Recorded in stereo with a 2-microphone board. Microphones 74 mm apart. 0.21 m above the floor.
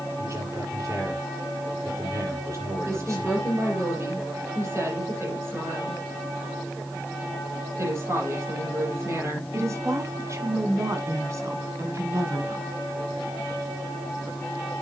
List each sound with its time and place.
0.2 s a man speaking: 40° right (ahead or behind), 7 m
2.9 s a woman speaking: 35° right (ahead or behind), 7 m
9.5 s a woman speaking: 40° right (ahead or behind), 1.6 m